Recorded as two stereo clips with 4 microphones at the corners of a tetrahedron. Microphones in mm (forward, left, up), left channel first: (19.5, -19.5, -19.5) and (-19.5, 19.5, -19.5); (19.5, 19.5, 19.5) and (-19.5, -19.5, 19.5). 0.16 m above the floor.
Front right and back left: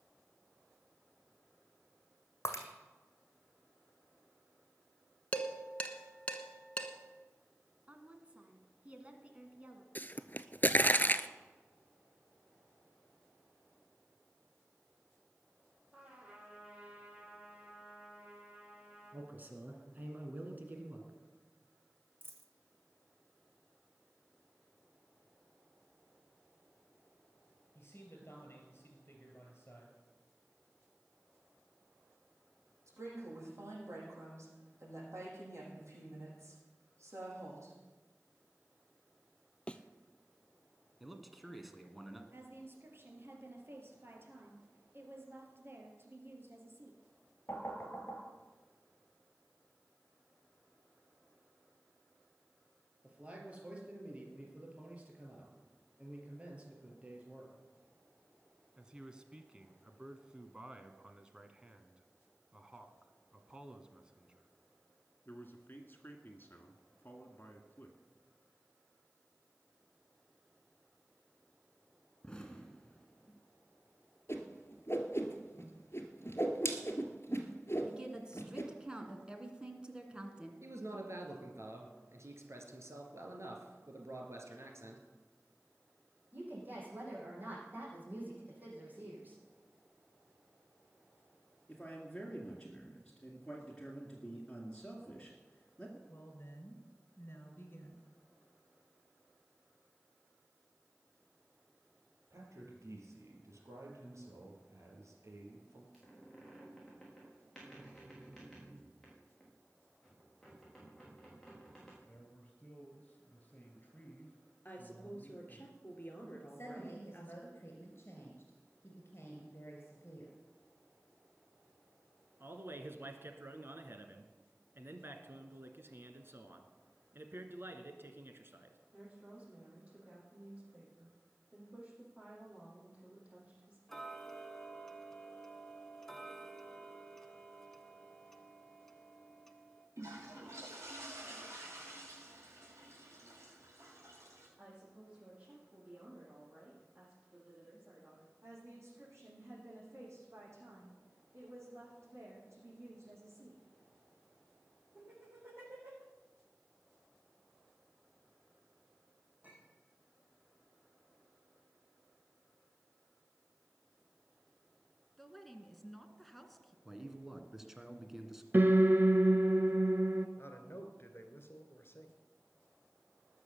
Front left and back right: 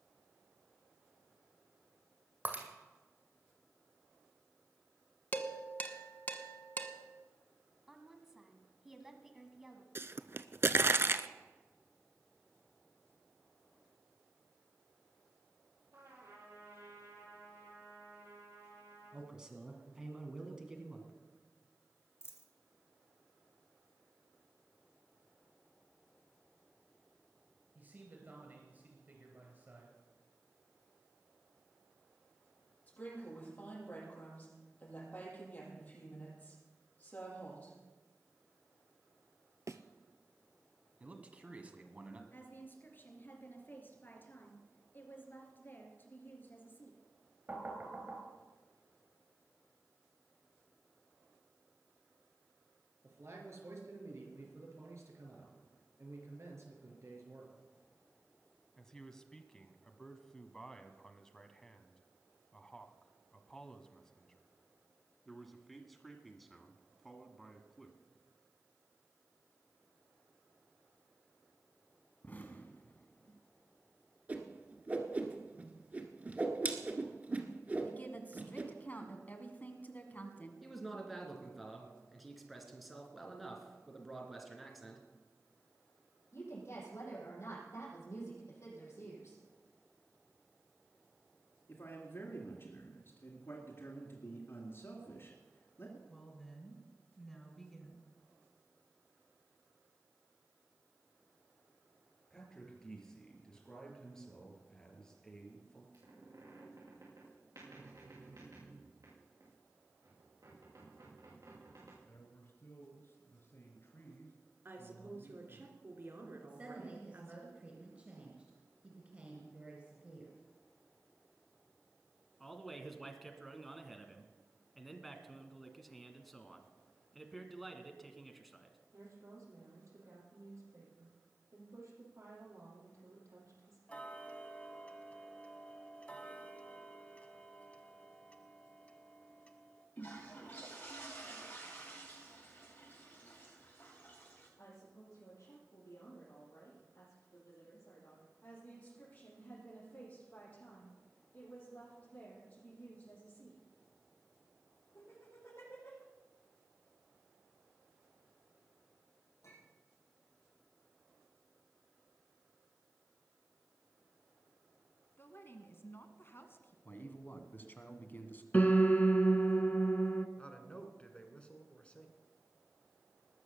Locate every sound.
2.5 s breaking glass: 75° right, 1.9 m
5.3 s dishes clattering: 5° left, 1.2 m
7.9 s a woman speaking: 155° left, 1.4 m
9.9 s a pop: 95° right, 0.5 m
15.9 s a trumpet: 155° right, 5.5 m
19.1 s a man speaking: 160° left, 2 m
22.2 s a dropped coin: 90° left, 1.4 m
27.8 s a man speaking: 90° right, 3 m
32.9 s a woman speaking: 105° left, 6.5 m
39.7 s a thud: 115° right, 0.8 m
41.0 s a man speaking: 140° right, 1.5 m
42.3 s a woman speaking: 95° left, 3 m
47.5 s knocking: 85° right, 2.5 m
53.0 s a man speaking: 160° right, 4 m
58.8 s a man speaking: 110° left, 1.1 m
65.2 s a man speaking: 45° right, 1.6 m
72.2 s an explosion: 20° left, 1.6 m
74.3 s a whoosh: 75° right, 1.8 m
77.8 s a woman speaking: 75° left, 1.8 m
80.6 s a man speaking: 135° left, 2.5 m
86.3 s a woman speaking: 80° left, 6 m
91.7 s a man speaking: 30° left, 2 m
96.1 s a woman speaking: 45° right, 2.0 m
102.3 s a man speaking: 125° left, 4 m
105.9 s a squeak: 130° right, 7.5 m
112.0 s a man speaking: 20° left, 2.5 m
114.7 s a woman speaking: 95° right, 2.5 m
116.4 s a woman speaking: 75° right, 2.5 m
122.4 s a man speaking: 135° left, 1.6 m
128.9 s a woman speaking: 160° right, 5.5 m
133.9 s ticking: 30° left, 1.1 m
140.0 s a toilet flushing: 105° left, 6.5 m
144.6 s a woman speaking: 70° left, 6 m
148.4 s a woman speaking: 100° left, 6.5 m
154.9 s laughter: 100° left, 6.5 m
159.4 s a clink: 75° left, 6 m
165.2 s a woman speaking: 45° left, 1.5 m
166.8 s a man speaking: 60° left, 1.4 m
168.5 s a piano: 95° left, 0.9 m
170.4 s a man speaking: 20° right, 1.6 m